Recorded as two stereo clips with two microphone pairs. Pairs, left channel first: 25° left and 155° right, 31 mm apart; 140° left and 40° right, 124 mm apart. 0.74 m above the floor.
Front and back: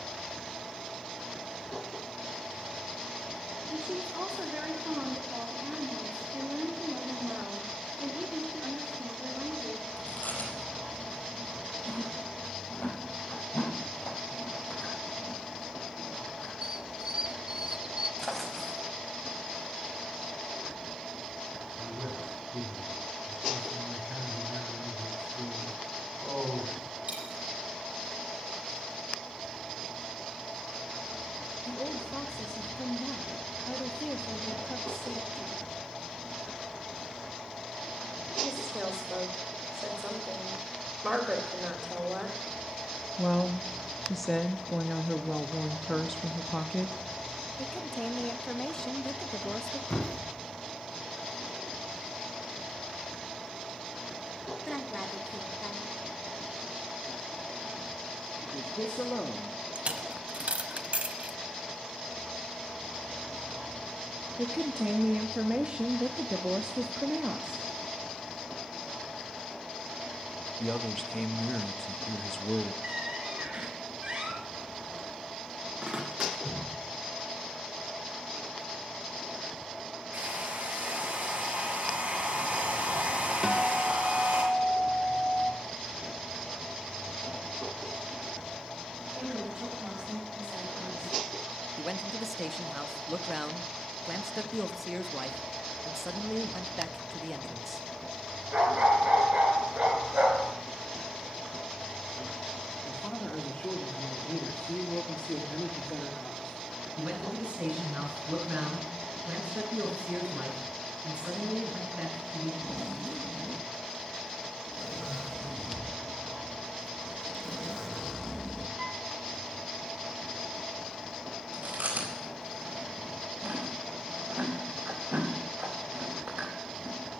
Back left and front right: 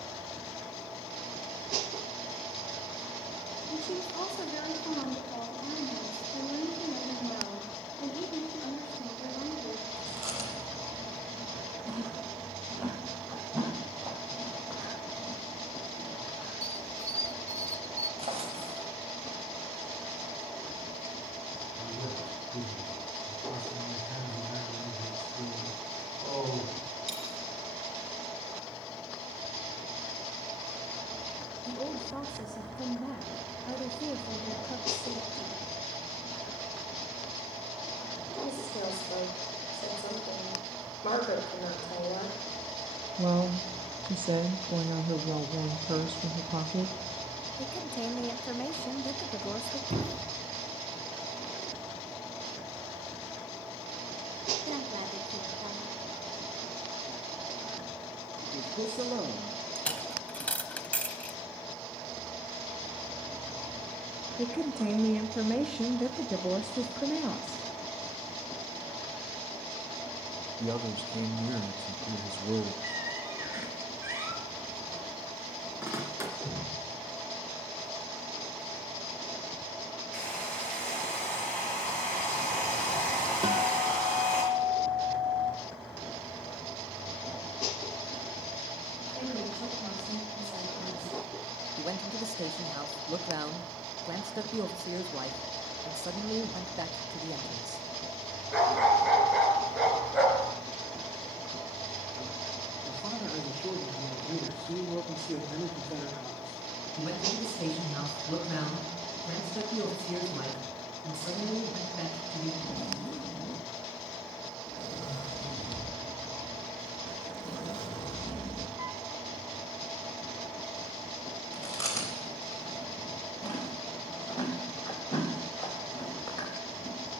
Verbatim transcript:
And she is also very fond of all animals and learning to know them well, and even to understand their language. The old foxes have come back, out of fear for their cub's safety. Missus Snail spoke, said something. Margaret could not tell what. Well, she said, pulling out her well-worn purse from her pocket. It contained the information that the divorce would bring. But I'd rather keep that. Is this alone? It contained the information that the divorce was pronounced. The others came nearer to hear his words. He went into the station house, looked round, glanced at the overseer's wife, and suddenly went back to the entrance. My father has assured me he will neither see nor conceal any Confederate cause. He went into the station house, looked round, glanced at the overseer's wife, and suddenly went back to the entrance.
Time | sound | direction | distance
3.7 | a woman speaking | 160° right | 2 m
10.0 | chewing | 30° left | 5 m
16.6 | a squeak | 105° right | 0.5 m
18.2 | a drawer | 70° right | 3 m
21.8 | a man speaking | 110° right | 6 m
27.1 | a dropped coin | 130° right | 8 m
31.6 | a woman speaking | 50° left | 1.2 m
38.4 | a woman speaking | 140° left | 1.7 m
43.2 | a woman speaking | 65° right | 0.6 m
47.6 | a woman speaking | 80° left | 0.6 m
49.9 | a thud | 30° right | 2.5 m
54.6 | a woman speaking | 60° right | 1.3 m
58.4 | a man speaking | straight ahead | 1.0 m
59.8 | a dropped coin | 145° right | 0.8 m
64.4 | a woman speaking | 120° right | 1.0 m
70.6 | a man speaking | 60° right | 0.8 m
72.8 | a squeak | 105° right | 2 m
76.4 | dripping | 120° right | 5.5 m
80.1 | a hair dryer | 140° right | 6 m
83.4 | a guitar | 90° right | 1.2 m
89.1 | a woman speaking | 115° right | 5 m
91.8 | a man speaking | 80° right | 0.8 m
98.5 | a dog barking | 130° right | 4 m
102.8 | a man speaking | 50° left | 1.5 m
107.0 | a man speaking | 130° right | 7 m
112.6 | a zipper | 120° left | 1.1 m
118.8 | a piano | 100° right | 2.5 m
121.5 | chewing | 155° right | 4.5 m